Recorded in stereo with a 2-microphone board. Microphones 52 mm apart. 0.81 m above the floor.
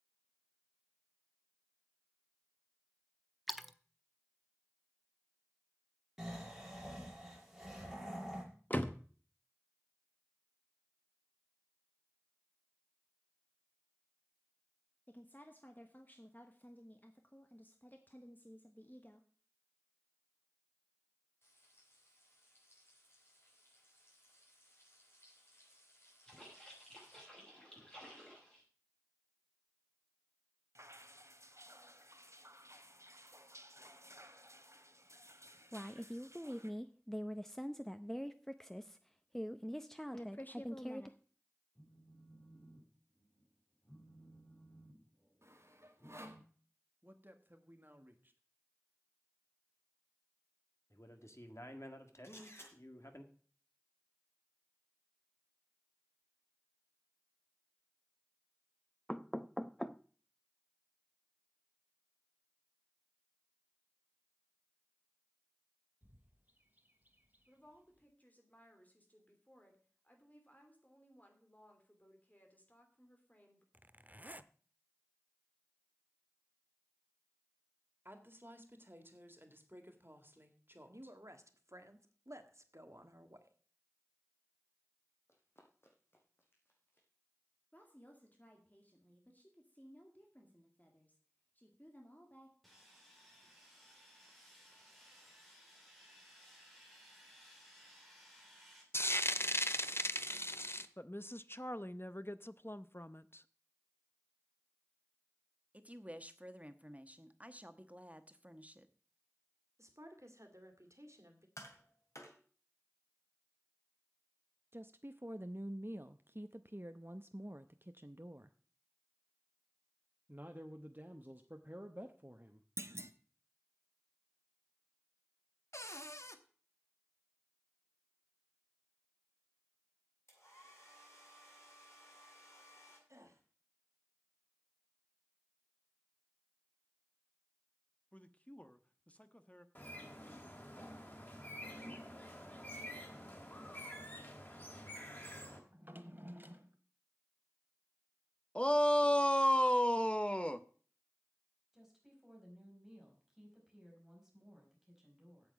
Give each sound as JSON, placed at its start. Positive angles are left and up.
{"t": 3.5, "sound": "a splash", "side_deg": 0, "distance_m": 0.6}
{"t": 6.2, "sound": "snoring", "side_deg": -5, "distance_m": 6.0}
{"t": 8.7, "sound": "a door slam", "side_deg": 35, "distance_m": 0.9}
{"t": 15.1, "sound": "a woman speaking", "side_deg": 35, "distance_m": 1.1}
{"t": 21.4, "sound": "frying", "side_deg": 55, "distance_m": 5.0}
{"t": 26.3, "sound": "a splash", "side_deg": 15, "distance_m": 5.5}
{"t": 30.8, "sound": "dripping", "side_deg": -70, "distance_m": 1.2}
{"t": 35.7, "sound": "a woman speaking", "side_deg": 10, "distance_m": 0.6}
{"t": 40.1, "sound": "a woman speaking", "side_deg": 35, "distance_m": 1.0}
{"t": 41.8, "sound": "a phone buzzing", "side_deg": 35, "distance_m": 2.5}
{"t": 45.4, "sound": "sawing", "side_deg": -60, "distance_m": 1.8}
{"t": 47.0, "sound": "a man speaking", "side_deg": -40, "distance_m": 1.6}
{"t": 50.9, "sound": "a man speaking", "side_deg": 65, "distance_m": 1.7}
{"t": 52.2, "sound": "a camera shutter", "side_deg": 55, "distance_m": 5.5}
{"t": 59.1, "sound": "knocking", "side_deg": 10, "distance_m": 0.5}
{"t": 66.0, "sound": "a bird", "side_deg": -35, "distance_m": 1.1}
{"t": 67.5, "sound": "a woman speaking", "side_deg": 30, "distance_m": 3.0}
{"t": 73.7, "sound": "a zipper", "side_deg": -35, "distance_m": 0.5}
{"t": 78.0, "sound": "a woman speaking", "side_deg": -45, "distance_m": 1.9}
{"t": 80.9, "sound": "a woman speaking", "side_deg": -70, "distance_m": 1.4}
{"t": 85.3, "sound": "running footsteps", "side_deg": 55, "distance_m": 2.5}
{"t": 87.7, "sound": "a woman speaking", "side_deg": 35, "distance_m": 2.5}
{"t": 92.6, "sound": "sawing", "side_deg": 0, "distance_m": 3.5}
{"t": 98.9, "sound": "frying", "side_deg": 55, "distance_m": 0.7}
{"t": 101.0, "sound": "a woman speaking", "side_deg": 50, "distance_m": 0.6}
{"t": 105.7, "sound": "a woman speaking", "side_deg": -30, "distance_m": 1.0}
{"t": 109.8, "sound": "a woman speaking", "side_deg": -70, "distance_m": 2.0}
{"t": 111.6, "sound": "tapping", "side_deg": 75, "distance_m": 2.5}
{"t": 114.7, "sound": "a woman speaking", "side_deg": -50, "distance_m": 0.5}
{"t": 120.3, "sound": "a man speaking", "side_deg": -40, "distance_m": 0.8}
{"t": 122.8, "sound": "a clunk", "side_deg": -60, "distance_m": 0.9}
{"t": 125.7, "sound": "a cupboard door", "side_deg": 70, "distance_m": 1.0}
{"t": 130.3, "sound": "a hair dryer", "side_deg": 60, "distance_m": 6.5}
{"t": 133.1, "sound": "a gasp", "side_deg": -70, "distance_m": 3.5}
{"t": 138.1, "sound": "a man speaking", "side_deg": 25, "distance_m": 1.0}
{"t": 139.8, "sound": "a bird", "side_deg": 40, "distance_m": 2.5}
{"t": 145.7, "sound": "a drawer", "side_deg": -40, "distance_m": 1.1}
{"t": 148.6, "sound": "a shout", "side_deg": 20, "distance_m": 0.7}
{"t": 151.7, "sound": "a woman speaking", "side_deg": -5, "distance_m": 5.0}